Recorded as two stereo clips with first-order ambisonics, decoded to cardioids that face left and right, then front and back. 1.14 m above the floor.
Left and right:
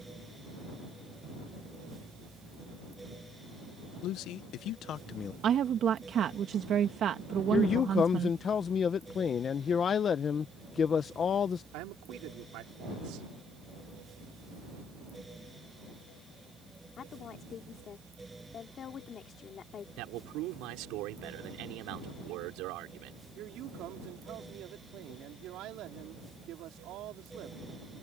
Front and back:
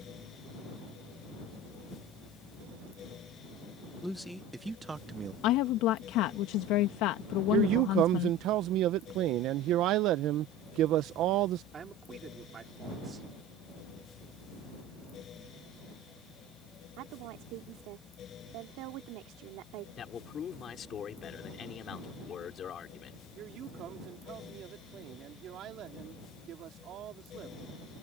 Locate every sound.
4.0 s a man speaking: 85° left; by 5.3 s 140° left
5.4 s a woman speaking: 30° right
7.5 s a man speaking: 150° left
11.7 s a man speaking: 110° right
17.0 s a woman speaking: 150° left
20.0 s a man speaking: 60° right
23.4 s a man speaking: 130° right